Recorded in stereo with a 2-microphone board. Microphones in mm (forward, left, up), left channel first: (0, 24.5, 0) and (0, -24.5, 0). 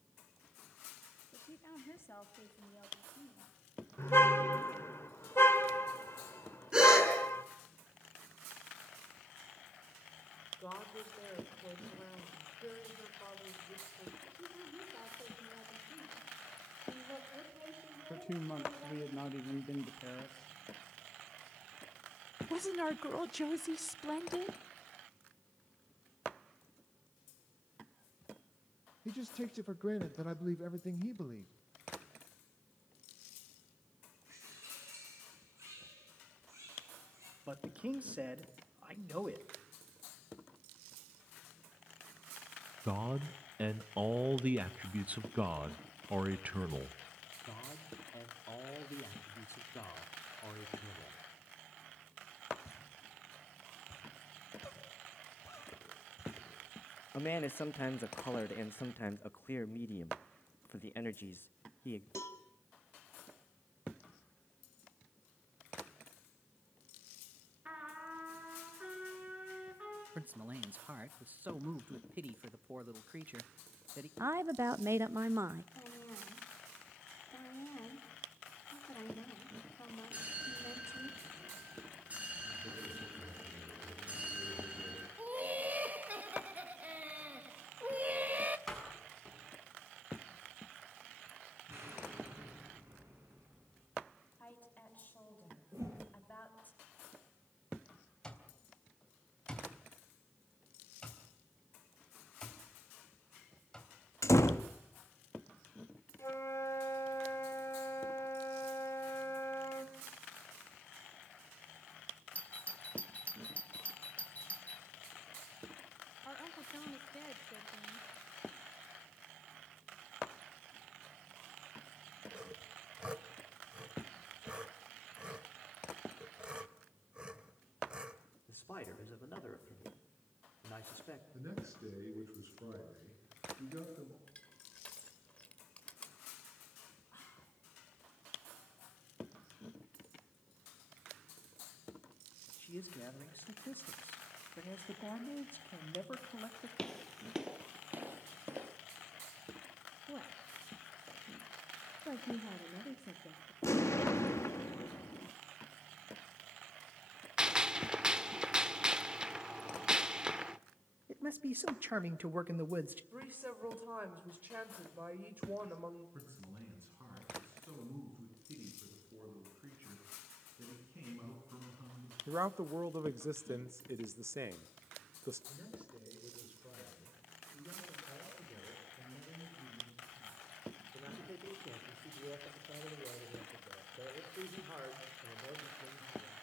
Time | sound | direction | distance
1.3 | a woman speaking | 70° left (ahead or behind) | 2 m
4.0 | a car horn | 60° left (ahead or behind) | 2 m
6.7 | a gasp | 20° right (ahead or behind) | 7 m
10.6 | a woman speaking | 25° left (ahead or behind) | 3.5 m
14.2 | a woman speaking | 35° right (ahead or behind) | 4 m
18.1 | a man speaking | 15° left (ahead or behind) | 0.9 m
22.5 | a woman speaking | centre (ahead or behind) | 0.5 m
29.1 | a man speaking | 5° left (ahead or behind) | 0.7 m
34.3 | a bird | 90° right | 10 m
37.5 | a man speaking | 30° right (ahead or behind) | 1.4 m
42.9 | a man speaking | 30° right (ahead or behind) | 0.6 m
47.5 | a man speaking | 80° left | 1.9 m
52.6 | a pop | 70° left (ahead or behind) | 5 m
57.1 | a man speaking | 50° left (ahead or behind) | 0.7 m
62.1 | a cowbell | 75° left (ahead or behind) | 2 m
67.7 | a trumpet | 30° right (ahead or behind) | 7.5 m
70.2 | a man speaking | 35° right (ahead or behind) | 0.5 m
74.2 | a woman speaking | 65° right (ahead or behind) | 0.5 m
75.7 | a woman speaking | 60° left (ahead or behind) | 3 m
80.1 | a bell | 30° right (ahead or behind) | 3.5 m
85.2 | laughter | 35° right (ahead or behind) | 1.2 m
88.7 | a door slam | 5° left (ahead or behind) | 7 m
91.7 | an explosion | 65° right (ahead or behind) | 9.5 m
94.4 | a woman speaking | 35° left (ahead or behind) | 5.5 m
95.7 | a whoosh | 85° right | 7.5 m
98.2 | an alarm clock | 15° left (ahead or behind) | 3.5 m
104.2 | a door slam | 80° left | 1.0 m
106.2 | a flute | 75° left (ahead or behind) | 3 m
112.3 | a doorbell | 30° left (ahead or behind) | 1.5 m
116.2 | a woman speaking | 20° left (ahead or behind) | 1.7 m
122.3 | sawing | 20° right (ahead or behind) | 1.3 m
128.5 | a man speaking | 50° left (ahead or behind) | 3 m
131.3 | a man speaking | 80° right | 8.5 m
134.3 | crushing | 25° left (ahead or behind) | 2 m
137.1 | whispering | 55° left (ahead or behind) | 0.9 m
142.6 | a man speaking | 45° left (ahead or behind) | 2 m
146.8 | footsteps | 15° left (ahead or behind) | 1.1 m
150.1 | a woman speaking | 10° right (ahead or behind) | 1.6 m
153.6 | an explosion | 75° left (ahead or behind) | 1.1 m
157.4 | a gunshot | 20° right (ahead or behind) | 0.6 m
161.1 | a man speaking | 45° right (ahead or behind) | 1.2 m
163.1 | a woman speaking | 40° right (ahead or behind) | 3 m
166.1 | a man speaking | 55° right (ahead or behind) | 9.5 m
172.3 | a man speaking | 65° right (ahead or behind) | 0.8 m
175.5 | a man speaking | 30° right (ahead or behind) | 9.5 m
180.9 | a man speaking | 60° right (ahead or behind) | 3 m